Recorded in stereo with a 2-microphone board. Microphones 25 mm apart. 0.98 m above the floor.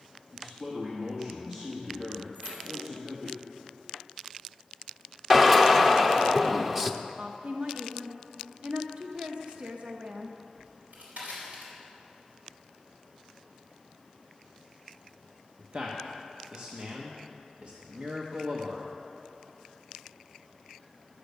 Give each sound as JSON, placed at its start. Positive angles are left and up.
{"t": 0.3, "sound": "a man speaking", "side_deg": -30, "distance_m": 1.7}
{"t": 2.4, "sound": "keys jangling", "side_deg": -80, "distance_m": 4.5}
{"t": 5.3, "sound": "a drill", "side_deg": -15, "distance_m": 0.7}
{"t": 7.2, "sound": "a woman speaking", "side_deg": -50, "distance_m": 0.9}
{"t": 10.6, "sound": "a crack", "side_deg": -70, "distance_m": 4.0}
{"t": 15.6, "sound": "a man speaking", "side_deg": -45, "distance_m": 1.0}